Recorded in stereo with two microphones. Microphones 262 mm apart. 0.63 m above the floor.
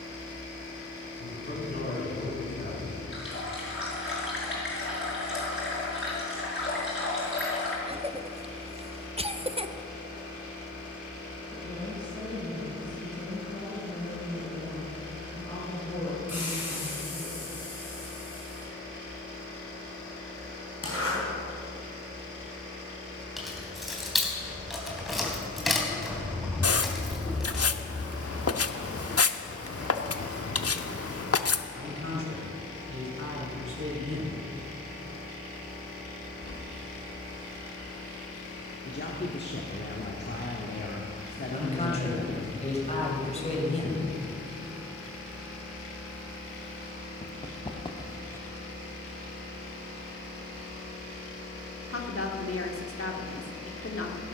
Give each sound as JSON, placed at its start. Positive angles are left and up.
{"t": 1.2, "sound": "a man speaking", "side_deg": 45, "distance_m": 5.0}
{"t": 3.1, "sound": "a running tap", "side_deg": 55, "distance_m": 5.5}
{"t": 7.8, "sound": "a cough", "side_deg": -25, "distance_m": 0.7}
{"t": 11.5, "sound": "a woman speaking", "side_deg": 20, "distance_m": 6.5}
{"t": 16.3, "sound": "a hiss", "side_deg": 80, "distance_m": 4.5}
{"t": 20.8, "sound": "a zipper", "side_deg": 60, "distance_m": 4.5}
{"t": 23.4, "sound": "keys jangling", "side_deg": 0, "distance_m": 3.0}
{"t": 26.6, "sound": "a squeak", "side_deg": 65, "distance_m": 0.7}
{"t": 31.7, "sound": "a man speaking", "side_deg": -60, "distance_m": 4.0}
{"t": 36.4, "sound": "boiling", "side_deg": 80, "distance_m": 7.0}
{"t": 38.9, "sound": "a man speaking", "side_deg": 45, "distance_m": 1.3}
{"t": 41.5, "sound": "a man speaking", "side_deg": 25, "distance_m": 3.5}
{"t": 47.2, "sound": "running footsteps", "side_deg": 30, "distance_m": 1.7}
{"t": 51.9, "sound": "a woman speaking", "side_deg": 60, "distance_m": 1.7}